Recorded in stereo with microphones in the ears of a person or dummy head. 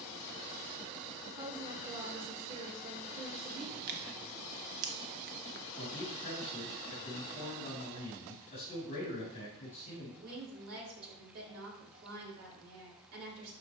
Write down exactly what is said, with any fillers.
Well, each passage has been informed on the landing. A still greater effect could seem. Wings and legs which have been bitten off from flying about in the air, and after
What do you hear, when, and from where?
1.3 s a woman speaking: 30° right (ahead or behind), 1.1 m
3.9 s tearing paper: 50° right (ahead or behind), 1.0 m
5.8 s a man speaking: 35° left (ahead or behind), 4 m
10.2 s a woman speaking: 70° right (ahead or behind), 4.5 m